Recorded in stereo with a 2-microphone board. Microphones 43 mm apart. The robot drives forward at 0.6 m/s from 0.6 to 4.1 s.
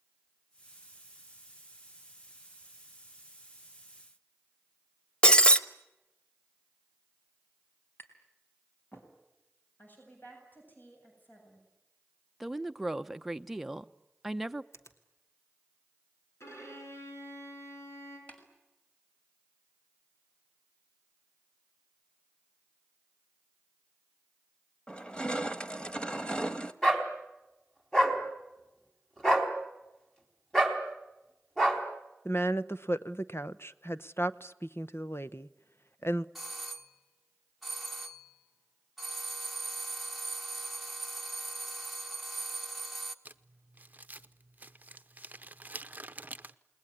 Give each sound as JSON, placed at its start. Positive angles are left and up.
{"t": 5.2, "sound": "breaking glass", "side_deg": 20, "distance_m": 1.1}
{"t": 8.0, "sound": "tapping", "side_deg": 50, "distance_m": 4.0}
{"t": 9.8, "sound": "a woman speaking", "side_deg": 45, "distance_m": 8.0}
{"t": 12.4, "sound": "a woman speaking", "side_deg": -5, "distance_m": 0.9}
{"t": 14.7, "sound": "a finger snap", "side_deg": 85, "distance_m": 2.5}
{"t": 16.4, "sound": "a violin", "side_deg": 80, "distance_m": 8.5}
{"t": 18.3, "sound": "tapping", "side_deg": 30, "distance_m": 5.5}
{"t": 24.9, "sound": "crushing", "side_deg": 20, "distance_m": 1.1}
{"t": 26.8, "sound": "a dog barking", "side_deg": 10, "distance_m": 4.0}
{"t": 32.2, "sound": "a woman speaking", "side_deg": 65, "distance_m": 0.9}
{"t": 36.4, "sound": "a doorbell", "side_deg": 0, "distance_m": 1.6}
{"t": 43.2, "sound": "crumpling", "side_deg": -35, "distance_m": 0.8}